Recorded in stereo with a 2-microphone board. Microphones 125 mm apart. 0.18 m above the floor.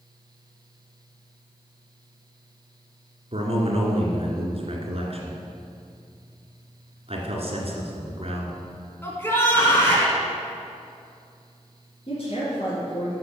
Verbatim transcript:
For a moment only did I lose recollection. I fell senseless on the ground. Oh, God! You terrified the poor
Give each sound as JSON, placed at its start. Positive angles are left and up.
{"t": 3.3, "sound": "a man speaking", "side_deg": -55, "distance_m": 2.0}
{"t": 9.0, "sound": "a shout", "side_deg": 20, "distance_m": 1.4}
{"t": 12.1, "sound": "a woman speaking", "side_deg": 60, "distance_m": 3.5}